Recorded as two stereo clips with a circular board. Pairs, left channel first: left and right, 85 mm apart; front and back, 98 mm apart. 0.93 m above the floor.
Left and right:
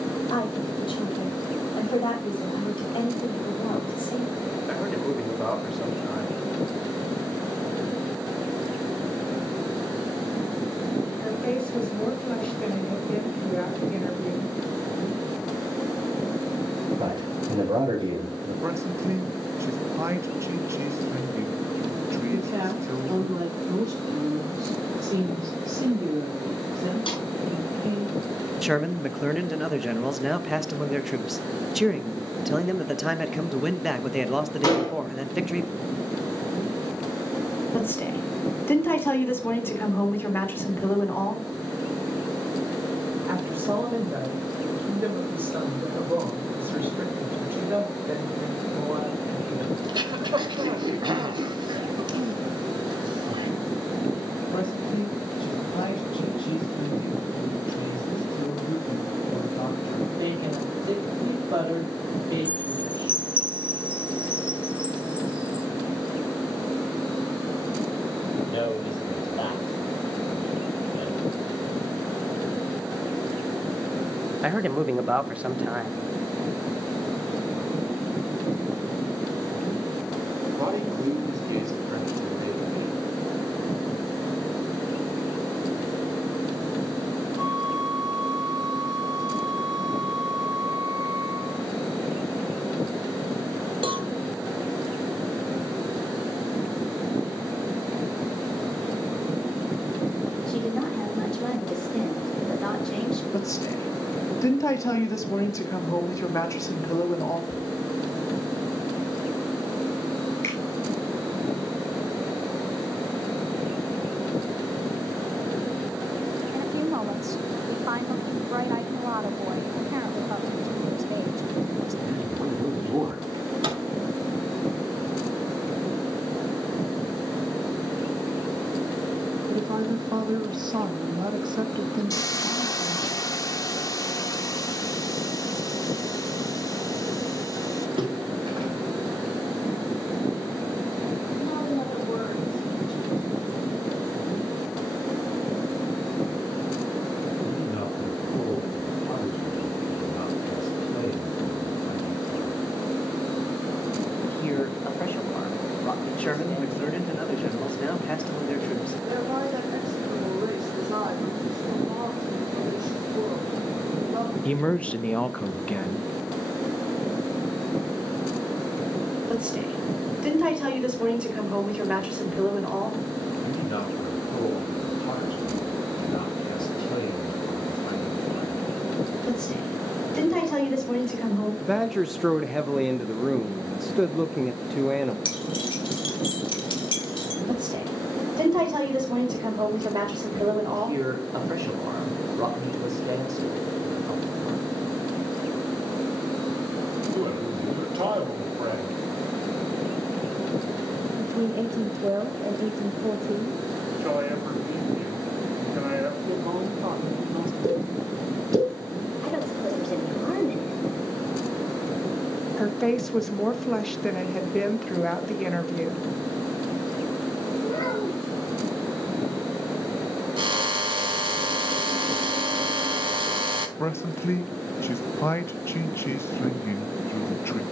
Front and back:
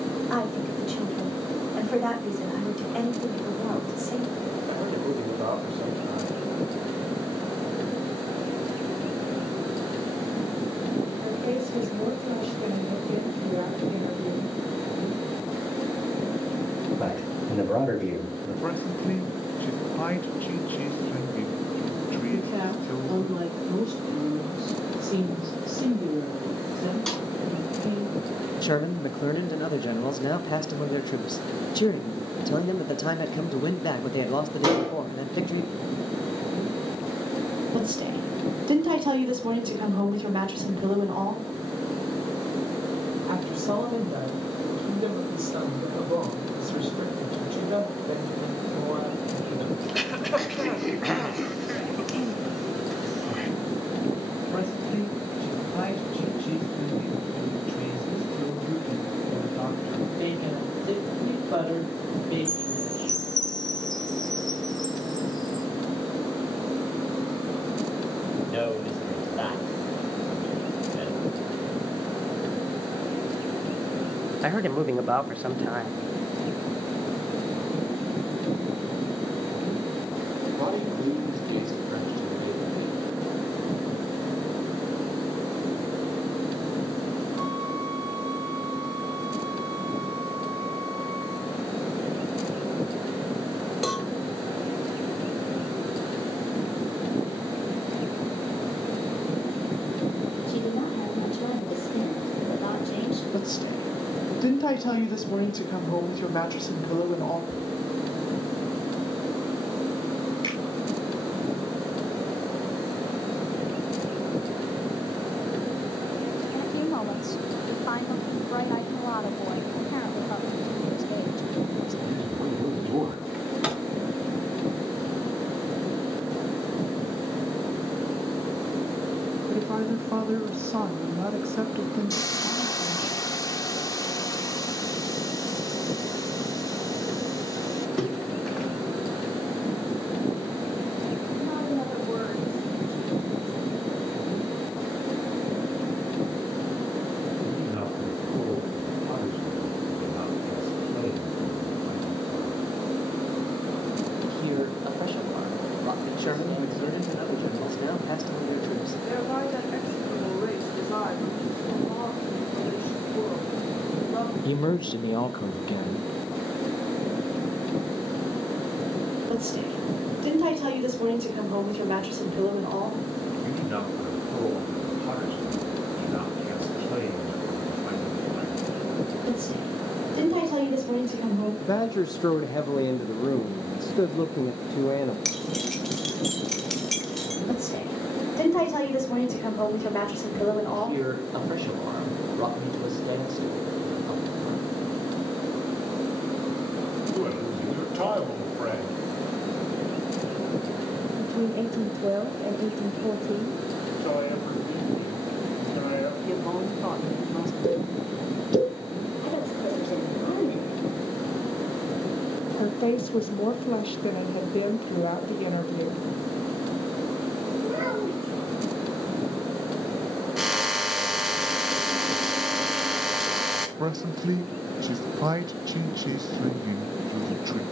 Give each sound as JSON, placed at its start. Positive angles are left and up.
{"t": 0.3, "sound": "a woman speaking", "azimuth_deg": 95, "distance_m": 6.0}
{"t": 4.7, "sound": "a man speaking", "azimuth_deg": 180, "distance_m": 2.5}
{"t": 11.2, "sound": "a woman speaking", "azimuth_deg": 165, "distance_m": 4.5}
{"t": 17.0, "sound": "a man speaking", "azimuth_deg": -95, "distance_m": 3.5}
{"t": 18.6, "sound": "a man speaking", "azimuth_deg": -60, "distance_m": 0.9}
{"t": 22.3, "sound": "a woman speaking", "azimuth_deg": -125, "distance_m": 2.5}
{"t": 27.1, "sound": "a snare drum", "azimuth_deg": 85, "distance_m": 6.5}
{"t": 28.6, "sound": "a man speaking", "azimuth_deg": -5, "distance_m": 0.8}
{"t": 34.6, "sound": "a door slam", "azimuth_deg": 135, "distance_m": 5.0}
{"t": 37.7, "sound": "a woman speaking", "azimuth_deg": 150, "distance_m": 2.0}
{"t": 43.3, "sound": "a woman speaking", "azimuth_deg": -155, "distance_m": 3.5}
{"t": 49.8, "sound": "throat clearing", "azimuth_deg": -90, "distance_m": 1.2}
{"t": 54.5, "sound": "a man speaking", "azimuth_deg": 80, "distance_m": 5.0}
{"t": 60.2, "sound": "a woman speaking", "azimuth_deg": -125, "distance_m": 4.0}
{"t": 62.5, "sound": "a chime", "azimuth_deg": -20, "distance_m": 0.8}
{"t": 68.5, "sound": "a man speaking", "azimuth_deg": 85, "distance_m": 5.5}
{"t": 74.4, "sound": "a man speaking", "azimuth_deg": -130, "distance_m": 0.6}
{"t": 80.6, "sound": "a man speaking", "azimuth_deg": -135, "distance_m": 2.5}
{"t": 87.3, "sound": "a flute", "azimuth_deg": -60, "distance_m": 3.5}
{"t": 93.8, "sound": "a cowbell", "azimuth_deg": -90, "distance_m": 1.0}
{"t": 100.5, "sound": "a woman speaking", "azimuth_deg": 5, "distance_m": 2.5}
{"t": 103.3, "sound": "a woman speaking", "azimuth_deg": 45, "distance_m": 1.7}
{"t": 107.5, "sound": "a cupboard door", "azimuth_deg": -40, "distance_m": 4.5}
{"t": 110.4, "sound": "a finger snap", "azimuth_deg": 145, "distance_m": 6.0}
{"t": 116.5, "sound": "a woman speaking", "azimuth_deg": -45, "distance_m": 0.6}
{"t": 122.0, "sound": "a man speaking", "azimuth_deg": -145, "distance_m": 1.8}
{"t": 123.3, "sound": "a microwave", "azimuth_deg": -100, "distance_m": 2.0}
{"t": 129.5, "sound": "a woman speaking", "azimuth_deg": -115, "distance_m": 1.2}
{"t": 132.1, "sound": "a hiss", "azimuth_deg": 50, "distance_m": 0.8}
{"t": 138.0, "sound": "a splash", "azimuth_deg": -85, "distance_m": 4.0}
{"t": 141.3, "sound": "a woman speaking", "azimuth_deg": 115, "distance_m": 6.0}
{"t": 147.4, "sound": "a man speaking", "azimuth_deg": 130, "distance_m": 3.5}
{"t": 154.2, "sound": "a man speaking", "azimuth_deg": 150, "distance_m": 0.8}
{"t": 156.2, "sound": "a man speaking", "azimuth_deg": 20, "distance_m": 1.3}
{"t": 159.1, "sound": "a woman speaking", "azimuth_deg": -65, "distance_m": 1.8}
{"t": 164.4, "sound": "a man speaking", "azimuth_deg": 15, "distance_m": 0.5}
{"t": 169.3, "sound": "a woman speaking", "azimuth_deg": -170, "distance_m": 3.5}
{"t": 173.4, "sound": "a man speaking", "azimuth_deg": 110, "distance_m": 4.5}
{"t": 179.2, "sound": "a woman speaking", "azimuth_deg": 165, "distance_m": 4.5}
{"t": 181.6, "sound": "a man speaking", "azimuth_deg": -5, "distance_m": 0.5}
{"t": 185.2, "sound": "keys jangling", "azimuth_deg": 90, "distance_m": 2.5}
{"t": 187.5, "sound": "a woman speaking", "azimuth_deg": -60, "distance_m": 4.0}
{"t": 190.7, "sound": "a man speaking", "azimuth_deg": -135, "distance_m": 2.5}
{"t": 197.1, "sound": "a man speaking", "azimuth_deg": -95, "distance_m": 4.5}
{"t": 201.2, "sound": "a woman speaking", "azimuth_deg": -130, "distance_m": 0.7}
{"t": 204.0, "sound": "a man speaking", "azimuth_deg": -30, "distance_m": 3.5}
{"t": 206.2, "sound": "a woman speaking", "azimuth_deg": -85, "distance_m": 1.6}
{"t": 207.6, "sound": "a pop", "azimuth_deg": -135, "distance_m": 2.5}
{"t": 209.2, "sound": "a woman speaking", "azimuth_deg": 0, "distance_m": 2.5}
{"t": 212.6, "sound": "a woman speaking", "azimuth_deg": 5, "distance_m": 1.1}
{"t": 217.6, "sound": "a child speaking", "azimuth_deg": 125, "distance_m": 3.5}
{"t": 220.4, "sound": "a drill", "azimuth_deg": -95, "distance_m": 1.4}
{"t": 223.8, "sound": "a man speaking", "azimuth_deg": 140, "distance_m": 0.6}